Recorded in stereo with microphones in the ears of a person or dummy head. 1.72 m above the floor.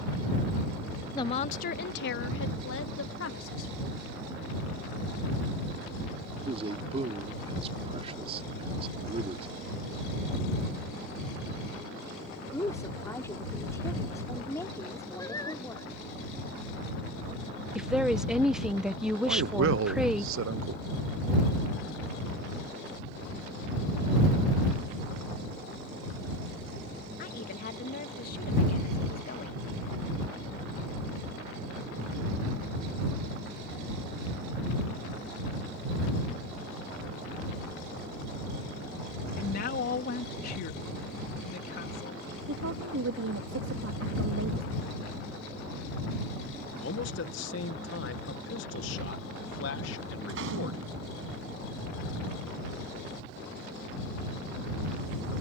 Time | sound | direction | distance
1.1 | a woman speaking | 20° left (ahead or behind) | ?
6.4 | a man speaking | 40° right (ahead or behind) | ?
12.5 | a woman speaking | 20° left (ahead or behind) | ?
15.2 | singing | 25° left (ahead or behind) | ?
17.8 | a woman speaking | 5° left (ahead or behind) | ?
19.2 | a man speaking | 85° right | ?
27.2 | a woman speaking | 55° left (ahead or behind) | ?
39.4 | a woman speaking | 65° left (ahead or behind) | ?
42.5 | a woman speaking | 70° right (ahead or behind) | ?
46.8 | a man speaking | 75° left (ahead or behind) | ?
50.2 | a gunshot | 85° right | ?